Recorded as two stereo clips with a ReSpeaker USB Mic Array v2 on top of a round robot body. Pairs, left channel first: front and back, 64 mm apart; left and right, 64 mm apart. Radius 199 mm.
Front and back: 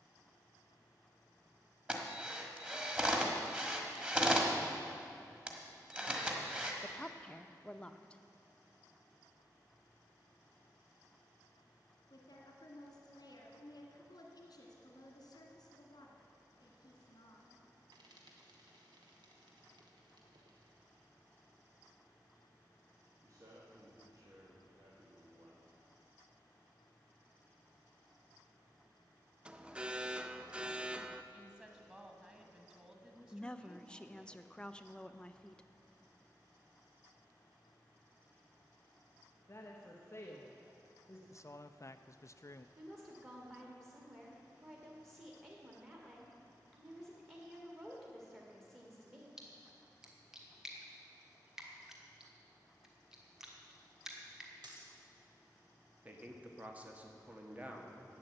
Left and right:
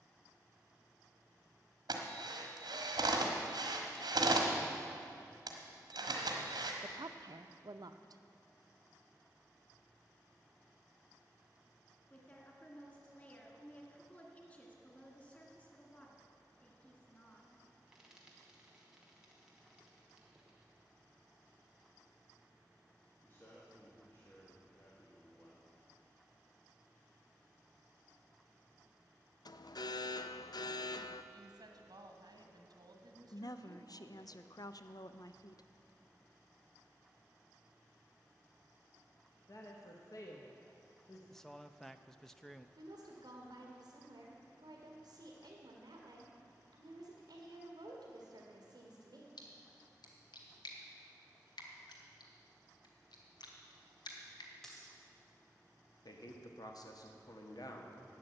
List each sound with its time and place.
1.9 s a drill: 105° right, 1.6 m
6.8 s a woman speaking: 75° right, 0.7 m
12.1 s a woman speaking: 20° left, 2 m
17.9 s frying: 175° right, 0.8 m
23.2 s a man speaking: 145° left, 1.9 m
29.4 s an alarm: 105° left, 0.5 m
31.3 s a woman speaking: 105° right, 1.7 m
33.3 s a woman speaking: 80° left, 0.7 m
39.5 s a woman speaking: 55° left, 1.1 m
41.3 s a man speaking: 5° left, 0.6 m
42.8 s a woman speaking: 120° right, 1.7 m
49.4 s a splash: 100° left, 1.2 m
54.6 s breaking glass: 175° left, 1.8 m
56.0 s a man speaking: 115° left, 1.5 m